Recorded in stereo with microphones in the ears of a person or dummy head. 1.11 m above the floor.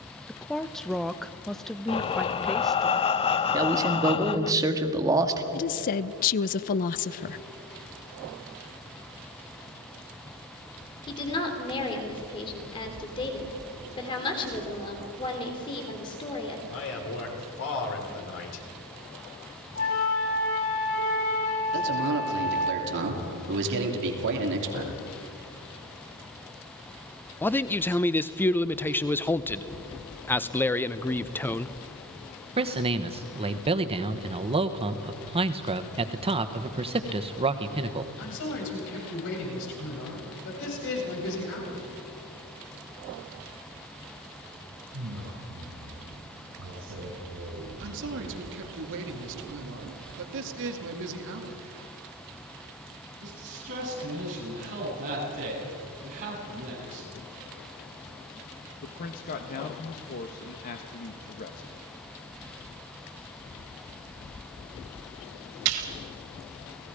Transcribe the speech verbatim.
The quartz rock must have been quite tasty. Shall we send Bobo in search of the lost? It is said she was a philosopher. He did not marry on this occasion, as did David, but how much he was in love, one may see from the story of... I have lurked far into the night. That's a monoplane, declared Tom, who was getting to be quite an expert. Why didn't you tell me this feudal imitation was haunted? Asked Larry in a grieved tone. Chris and Amos lay belly down in a low clump of pine scrub at the top of a precipitous rocky pinnacle. I'm sorry to have kept you waiting, Mister Bernard, but this is my busy hour. I'm sorry to have kept you waiting, Mister Bernard, but this is my busy hour. This distress condition held that day. What happened next? The prince got down from his horse and asked the youth to rest.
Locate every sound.
0.3 s a woman speaking: 5° left (ahead or behind), 0.7 m
1.9 s breathing: 25° left (ahead or behind), 0.5 m
3.5 s a man speaking: 15° right (ahead or behind), 1.7 m
5.5 s a woman speaking: 45° left (ahead or behind), 0.6 m
11.1 s a woman speaking: 25° left (ahead or behind), 3.5 m
16.7 s a man speaking: 70° left (ahead or behind), 4.5 m
19.8 s a flute: 80° left, 3.5 m
21.7 s a man speaking: 60° right (ahead or behind), 3 m
27.4 s a man speaking: 5° left (ahead or behind), 0.5 m
32.6 s a man speaking: 30° right (ahead or behind), 1.2 m
38.2 s a man speaking: 70° left (ahead or behind), 8 m
44.9 s a man speaking: 80° right, 6 m
47.8 s a man speaking: 65° right (ahead or behind), 2 m
53.2 s a man speaking: 40° right (ahead or behind), 9 m
58.8 s a man speaking: 50° left (ahead or behind), 1.3 m
65.7 s a splash: 55° right (ahead or behind), 1.5 m